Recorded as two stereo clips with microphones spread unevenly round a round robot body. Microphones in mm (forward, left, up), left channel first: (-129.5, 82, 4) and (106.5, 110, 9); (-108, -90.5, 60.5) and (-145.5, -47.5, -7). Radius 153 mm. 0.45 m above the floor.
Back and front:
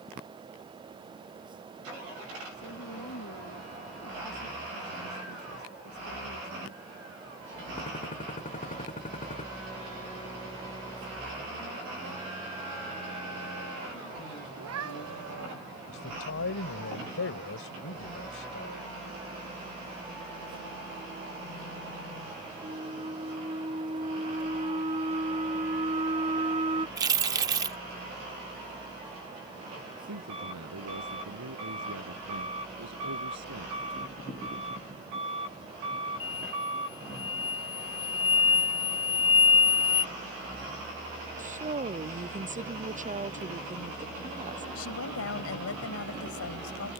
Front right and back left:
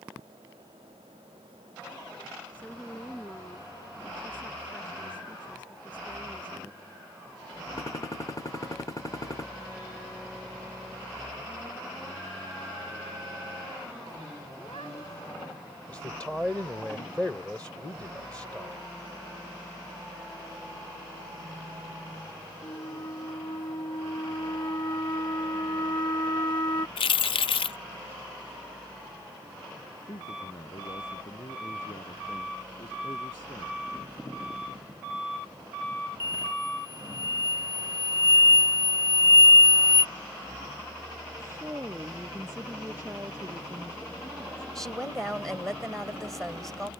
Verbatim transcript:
The tide and the wind favored us, we did not stop. Super Commander was that the new Asiatic fleet was overstaffed. Surely you consider your child to be connected. She went down and let them out of the sun's hot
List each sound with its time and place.
2.5 s a woman speaking: 130° right
7.8 s a gunshot: 125° right
14.6 s a cat meowing: 15° left
15.9 s a man speaking: 155° right
22.6 s a flute: 65° right
27.0 s keys jangling: 45° right
30.1 s a man speaking: 25° right
36.2 s an explosion: 130° right
41.4 s a woman speaking: 65° left
44.8 s a woman speaking: 165° right